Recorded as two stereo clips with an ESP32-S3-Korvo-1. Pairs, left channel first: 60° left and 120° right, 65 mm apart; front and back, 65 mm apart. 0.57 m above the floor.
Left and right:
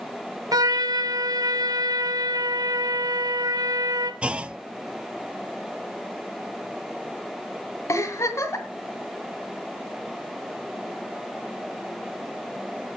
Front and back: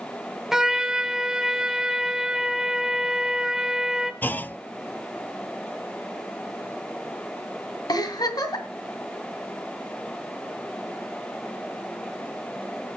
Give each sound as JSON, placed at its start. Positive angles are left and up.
{"t": 0.5, "sound": "a trumpet", "azimuth_deg": -95, "distance_m": 1.0}
{"t": 4.2, "sound": "a clunk", "azimuth_deg": -55, "distance_m": 0.7}
{"t": 7.9, "sound": "a giggle", "azimuth_deg": 15, "distance_m": 2.5}